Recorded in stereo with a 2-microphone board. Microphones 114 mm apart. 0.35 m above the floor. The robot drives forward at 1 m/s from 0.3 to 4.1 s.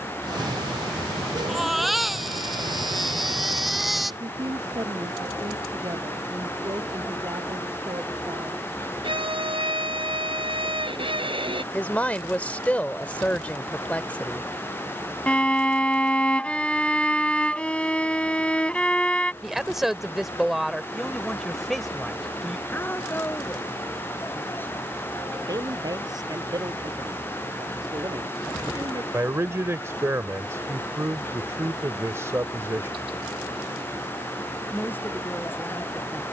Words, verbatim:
Two suddenly squeezed together and broke into laughing, hysterical cries. His mind was still a surging perplexity. The episodes of this ballade are... You only want your face wiped. I'll go with it. Daily boast and bitter people. By rigid experiments, he proved the truth of this supposition. Most of the girls laughed at that.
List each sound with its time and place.
1.5 s a baby crying: centre (ahead or behind)
4.2 s a woman speaking: 35° right (ahead or behind)
9.0 s a violin: 55° right (ahead or behind)
11.7 s a woman speaking: 15° left (ahead or behind)
15.3 s a violin: 10° left (ahead or behind)
19.4 s a woman speaking: centre (ahead or behind)
20.9 s a man speaking: centre (ahead or behind)
22.7 s a woman speaking: 20° left (ahead or behind)
25.5 s a woman speaking: 40° right (ahead or behind)
29.1 s a man speaking: 25° right (ahead or behind)
34.7 s a woman speaking: 20° left (ahead or behind)